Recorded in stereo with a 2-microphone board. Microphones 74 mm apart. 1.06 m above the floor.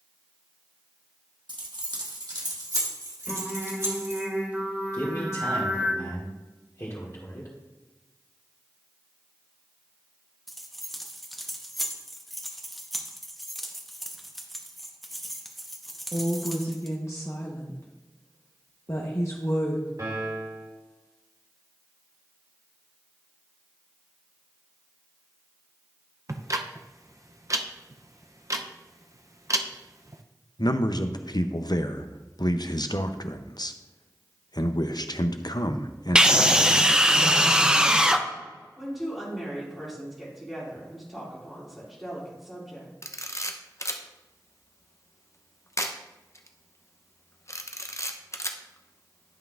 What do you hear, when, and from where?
1.5 s keys jangling: 85° right, 1.1 m; by 4.3 s 40° right (ahead or behind), 2.5 m
3.3 s singing: 25° right (ahead or behind), 2 m
4.9 s a man speaking: 45° left (ahead or behind), 1.6 m
10.5 s keys jangling: centre (ahead or behind), 0.9 m
16.1 s a woman speaking: 40° left (ahead or behind), 0.9 m
20.0 s a piano: 50° right (ahead or behind), 2 m
26.3 s ticking: 45° right (ahead or behind), 0.5 m
30.6 s a man speaking: 65° left (ahead or behind), 0.6 m
36.1 s a scream: 10° right (ahead or behind), 0.5 m
38.8 s a woman speaking: 5° right (ahead or behind), 3 m
43.0 s a camera shutter: 40° left (ahead or behind), 0.6 m